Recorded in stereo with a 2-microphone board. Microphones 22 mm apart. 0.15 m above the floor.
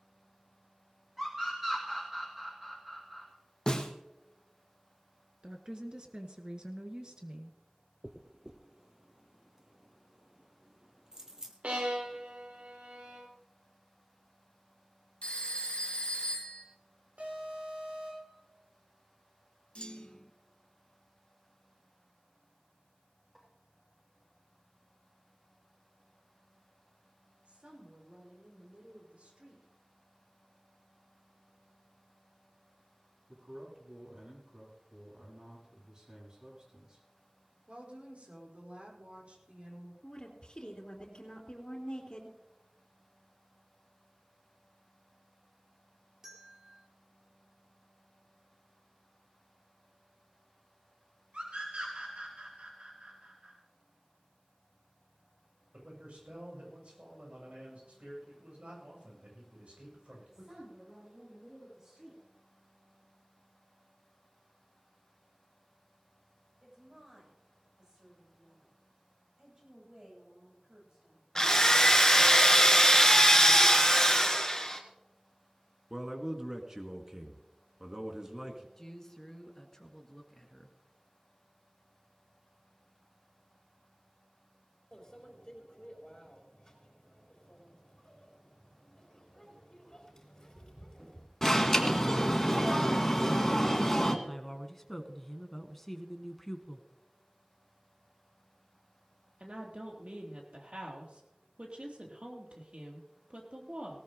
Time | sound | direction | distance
1.2 | a scream | 10° right (ahead or behind) | 2 m
3.7 | a snare drum | 35° left (ahead or behind) | 1.8 m
5.4 | a woman speaking | 40° right (ahead or behind) | 1.8 m
8.0 | a dropped coin | 25° right (ahead or behind) | 1.5 m
11.6 | a violin | 85° right | 3 m
15.2 | a phone ringing | 70° left (ahead or behind) | 2.5 m
17.2 | an alarm | 85° right | 7.5 m
19.8 | a clunk | 55° left (ahead or behind) | 1.1 m
23.4 | a snare drum | centre (ahead or behind) | 7 m
27.4 | a woman speaking | 75° right (ahead or behind) | 6 m
33.3 | a man speaking | 35° right (ahead or behind) | 8 m
37.7 | a woman speaking | 65° right (ahead or behind) | 5.5 m
40.0 | a woman speaking | 45° left (ahead or behind) | 3 m
46.2 | a bell | 25° right (ahead or behind) | 3 m
51.3 | a scream | 65° right (ahead or behind) | 2.5 m
55.7 | a man speaking | 70° right (ahead or behind) | 8 m
60.3 | a woman speaking | 25° right (ahead or behind) | 9.5 m
66.6 | a woman speaking | 35° right (ahead or behind) | 9 m
71.3 | a drill | 25° left (ahead or behind) | 1.7 m
75.9 | a man speaking | 20° right (ahead or behind) | 1.8 m
78.8 | a man speaking | 25° left (ahead or behind) | 1.7 m
84.9 | a microwave | 30° left (ahead or behind) | 3.5 m
91.4 | an alarm | 20° left (ahead or behind) | 1.5 m
94.2 | a woman speaking | 15° left (ahead or behind) | 1.2 m
99.4 | a woman speaking | 65° right (ahead or behind) | 3.5 m